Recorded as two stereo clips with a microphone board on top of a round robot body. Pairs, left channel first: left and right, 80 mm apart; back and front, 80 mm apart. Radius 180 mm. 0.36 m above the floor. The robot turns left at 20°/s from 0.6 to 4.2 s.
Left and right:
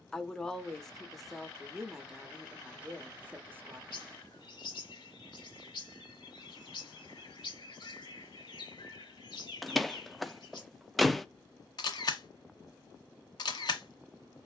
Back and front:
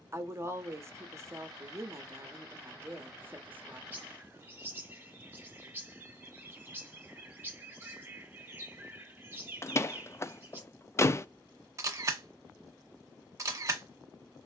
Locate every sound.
0.1 s a woman speaking: 15° left, 0.9 m; by 3.8 s 50° right, 0.9 m
3.9 s a bird: 70° left, 0.9 m; by 10.6 s 65° left, 0.9 m
9.6 s a door slam: straight behind, 0.5 m
11.8 s a camera shutter: 55° left, 0.5 m